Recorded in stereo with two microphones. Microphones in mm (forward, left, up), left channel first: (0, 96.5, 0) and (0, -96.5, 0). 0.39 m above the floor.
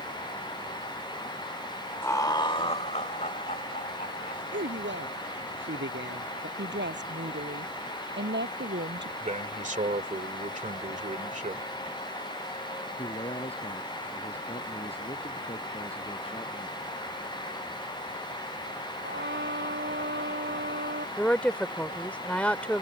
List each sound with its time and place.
2.0 s laughter: 10° left (ahead or behind); by 4.7 s 50° left (ahead or behind)
4.5 s a man speaking: 75° right (ahead or behind)
6.6 s a woman speaking: 65° right (ahead or behind)
9.2 s a man speaking: 40° right (ahead or behind)
13.0 s a man speaking: 30° left (ahead or behind)
19.0 s a trumpet: 65° right (ahead or behind)
21.2 s a woman speaking: 5° left (ahead or behind)